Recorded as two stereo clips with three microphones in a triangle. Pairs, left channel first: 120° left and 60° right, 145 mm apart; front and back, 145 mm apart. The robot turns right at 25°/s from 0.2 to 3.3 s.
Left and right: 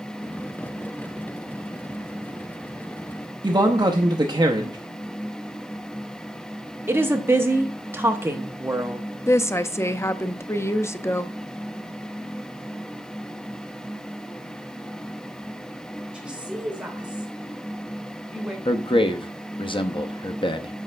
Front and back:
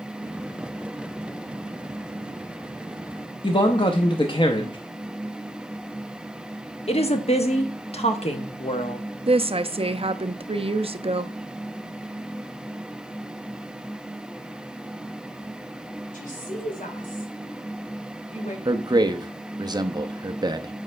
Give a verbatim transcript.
Yvonne got into the carriage. It is a busy, talking world. This, I say, happened three years ago. She sees us. Her grave resembled her bed.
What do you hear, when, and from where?
3.4 s a man speaking: 20° right, 0.7 m
6.9 s a woman speaking: 5° left, 1.0 m
9.3 s a woman speaking: 175° right, 0.5 m
16.1 s a woman speaking: 25° left, 2.5 m
18.6 s a man speaking: 140° left, 0.6 m